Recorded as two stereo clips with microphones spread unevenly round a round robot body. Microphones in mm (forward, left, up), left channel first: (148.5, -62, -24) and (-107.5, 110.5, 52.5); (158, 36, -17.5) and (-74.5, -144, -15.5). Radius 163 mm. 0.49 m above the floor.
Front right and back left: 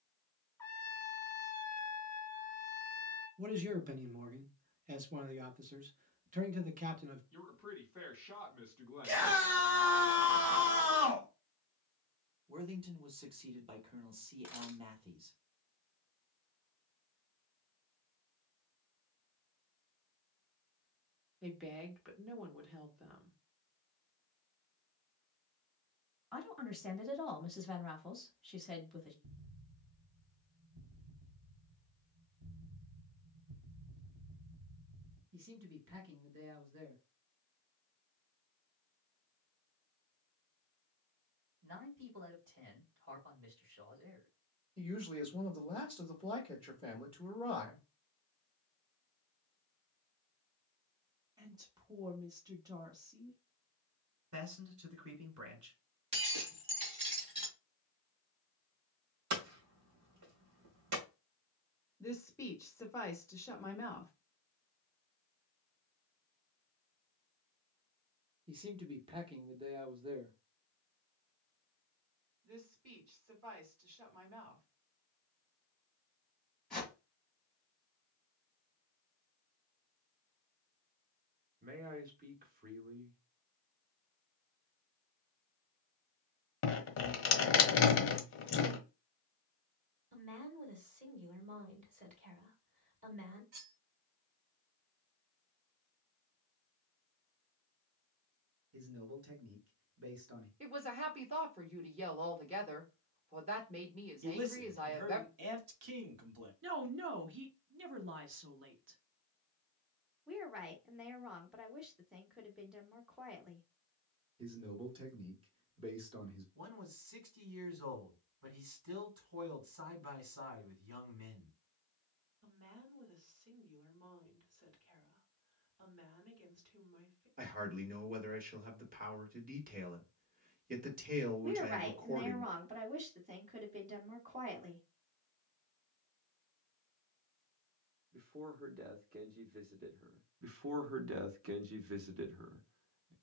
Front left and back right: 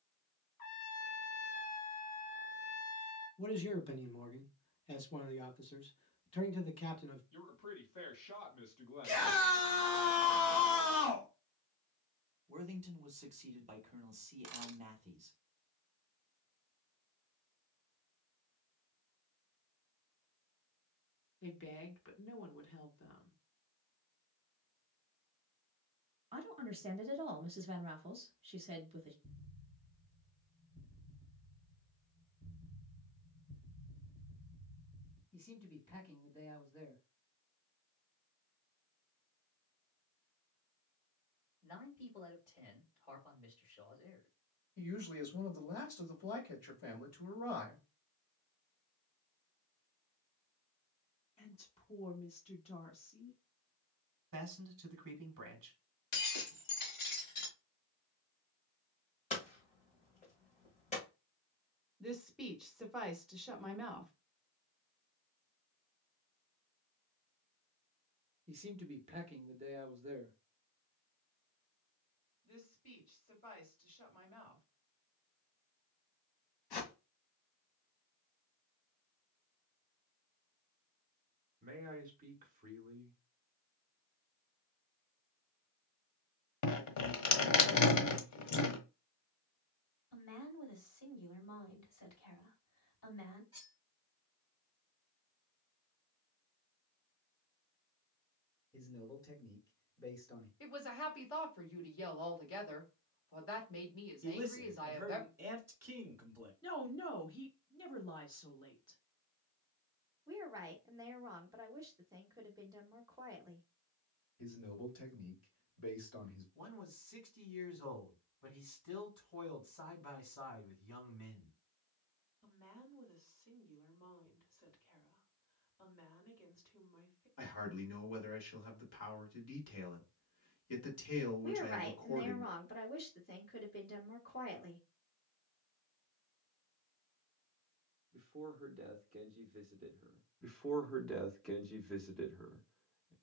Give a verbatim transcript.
What is your opinion, Morgan? Asked one of the officers, turning to the captain of. You're a pretty fair shot, Mister Glenn. Go! Worthington was succeeded by Colonel C L Matthews. They begged, but no one would help them. I don't understand it at all, Missus Van Raffles, she said with a... He seemed to be packing the day I was there. Nine people out of ten harp on Mister Shaw's error. He usually is one of the last of the flycatcher family to arrive. And poor Mister Darcy. Fastened to the creeping branch. This speech sufficed to shut my mouth. He seemed to be packing the day I was there. This speech sufficed to shut my mouth. May I speak freely? A man with a singular mind, said Kara. A man... His noble technique, based on... It was a happy thought for you to yell all together, for that made me as he angry listened, as I have ever... Aunt King complained. No, no, he never lies so late. We are right, and they are wrong, but I wish the thing could have been done more quietly. His noble technique, based on his... One was sixty years old, but he still toiled side by side with young men. A man with a singular mind, said Kara. A man against whom my... I hardly know whether I shall have the power to detail it. Yet the tale which I have right, recorded... We are right, and they are wrong, but I wish the thing could have been done more quietly. Before her death, Genji visited her. Before her death, Genji visited her.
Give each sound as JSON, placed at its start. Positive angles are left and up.
{"t": 0.6, "sound": "a trumpet", "azimuth_deg": 50, "distance_m": 1.3}
{"t": 3.4, "sound": "a man speaking", "azimuth_deg": 80, "distance_m": 0.7}
{"t": 7.3, "sound": "a man speaking", "azimuth_deg": 55, "distance_m": 2.0}
{"t": 9.0, "sound": "a scream", "azimuth_deg": 55, "distance_m": 1.9}
{"t": 12.5, "sound": "a man speaking", "azimuth_deg": -130, "distance_m": 0.8}
{"t": 14.4, "sound": "a camera shutter", "azimuth_deg": -120, "distance_m": 0.6}
{"t": 21.4, "sound": "a woman speaking", "azimuth_deg": 40, "distance_m": 1.1}
{"t": 26.3, "sound": "a woman speaking", "azimuth_deg": -95, "distance_m": 1.1}
{"t": 29.2, "sound": "an explosion", "azimuth_deg": 130, "distance_m": 1.1}
{"t": 35.3, "sound": "a man speaking", "azimuth_deg": 105, "distance_m": 2.5}
{"t": 41.6, "sound": "a man speaking", "azimuth_deg": 100, "distance_m": 1.7}
{"t": 44.8, "sound": "a man speaking", "azimuth_deg": 70, "distance_m": 1.7}
{"t": 51.4, "sound": "a woman speaking", "azimuth_deg": 50, "distance_m": 0.8}
{"t": 54.3, "sound": "a man speaking", "azimuth_deg": -160, "distance_m": 1.0}
{"t": 56.1, "sound": "breaking glass", "azimuth_deg": 75, "distance_m": 2.0}
{"t": 59.3, "sound": "hammering", "azimuth_deg": 105, "distance_m": 1.5}
{"t": 62.0, "sound": "a woman speaking", "azimuth_deg": -55, "distance_m": 0.9}
{"t": 68.5, "sound": "a man speaking", "azimuth_deg": -130, "distance_m": 0.7}
{"t": 72.4, "sound": "a woman speaking", "azimuth_deg": 100, "distance_m": 2.0}
{"t": 76.7, "sound": "a whoosh", "azimuth_deg": 55, "distance_m": 1.6}
{"t": 81.6, "sound": "a man speaking", "azimuth_deg": -155, "distance_m": 0.8}
{"t": 86.6, "sound": "dripping", "azimuth_deg": 10, "distance_m": 1.0}
{"t": 90.1, "sound": "a woman speaking", "azimuth_deg": 75, "distance_m": 2.5}
{"t": 93.5, "sound": "cutlery clinking", "azimuth_deg": 115, "distance_m": 1.3}
{"t": 98.7, "sound": "a man speaking", "azimuth_deg": 110, "distance_m": 1.2}
{"t": 100.6, "sound": "a woman speaking", "azimuth_deg": 70, "distance_m": 1.7}
{"t": 104.2, "sound": "a man speaking", "azimuth_deg": 135, "distance_m": 1.1}
{"t": 106.6, "sound": "a woman speaking", "azimuth_deg": 100, "distance_m": 0.8}
{"t": 110.3, "sound": "a woman speaking", "azimuth_deg": -85, "distance_m": 0.7}
{"t": 114.4, "sound": "a man speaking", "azimuth_deg": 65, "distance_m": 1.5}
{"t": 116.5, "sound": "a man speaking", "azimuth_deg": 95, "distance_m": 2.0}
{"t": 122.4, "sound": "a woman speaking", "azimuth_deg": 100, "distance_m": 1.9}
{"t": 127.4, "sound": "a man speaking", "azimuth_deg": 75, "distance_m": 1.5}
{"t": 131.4, "sound": "a woman speaking", "azimuth_deg": 75, "distance_m": 1.5}
{"t": 138.1, "sound": "a man speaking", "azimuth_deg": -160, "distance_m": 0.7}
{"t": 140.4, "sound": "a man speaking", "azimuth_deg": 120, "distance_m": 0.7}